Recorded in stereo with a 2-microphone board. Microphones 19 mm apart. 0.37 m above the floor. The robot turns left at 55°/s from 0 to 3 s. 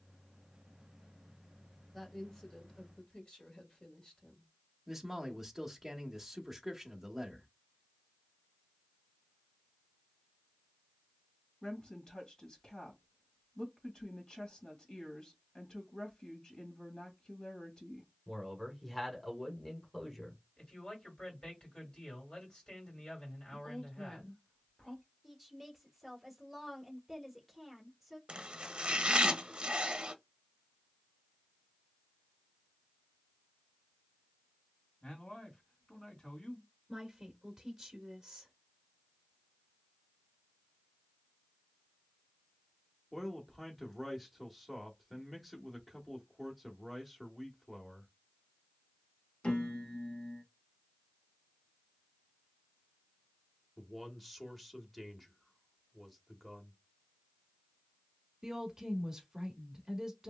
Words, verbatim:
That incident of the picture had finished him. Miss Molly was still scanning the superscription of the letter. Remsen touched his cap, looked between the chestnut's ears, and took refuge in vernacularity. Moreover, he had a wooden enclosure. If you like your bread baked a good deal, let it stand in the oven an hour and a half. Prop- Each makes itself as long and thin as it can, so... Man alive, don't I tell you? My fate will teach you this. Boil a pint of rice till soft, then mix it with a couple of quarts of rice or wheat flour. The one source of danger was the gun. The old king was frightened, and his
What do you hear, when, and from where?
1.9 s a woman speaking: 170° left, 1.6 m; by 4.5 s 110° left, 1.6 m
4.9 s a man speaking: centre (ahead or behind), 0.8 m
11.6 s a woman speaking: 50° left (ahead or behind), 1.6 m
18.3 s a man speaking: 5° left (ahead or behind), 1.5 m
20.6 s a man speaking: 50° left (ahead or behind), 2 m
23.5 s a woman speaking: 30° left (ahead or behind), 1.6 m
25.2 s a woman speaking: centre (ahead or behind), 1.2 m
28.3 s chopping: 65° right (ahead or behind), 0.6 m
35.0 s a man speaking: 55° left (ahead or behind), 1.8 m
36.9 s a woman speaking: 15° right (ahead or behind), 1.0 m
43.1 s a man speaking: 5° left (ahead or behind), 0.9 m
49.4 s a piano: 85° left, 1.0 m
53.8 s a man speaking: 5° left (ahead or behind), 0.9 m
58.4 s a woman speaking: 30° right (ahead or behind), 1.1 m